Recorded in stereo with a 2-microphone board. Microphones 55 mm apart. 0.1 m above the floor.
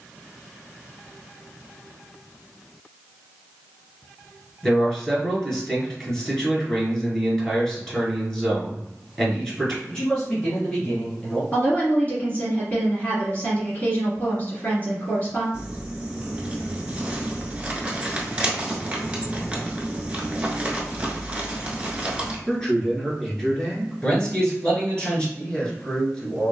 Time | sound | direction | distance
4.6 | a man speaking | 10° left (ahead or behind) | 1.3 m
9.9 | a man speaking | 20° left (ahead or behind) | 1.5 m
11.5 | a woman speaking | 30° left (ahead or behind) | 2.0 m
15.5 | crumpling | 20° right (ahead or behind) | 0.9 m
22.5 | a man speaking | 15° left (ahead or behind) | 1.3 m
24.0 | a man speaking | 20° left (ahead or behind) | 1.3 m
25.4 | a man speaking | 15° left (ahead or behind) | 1.2 m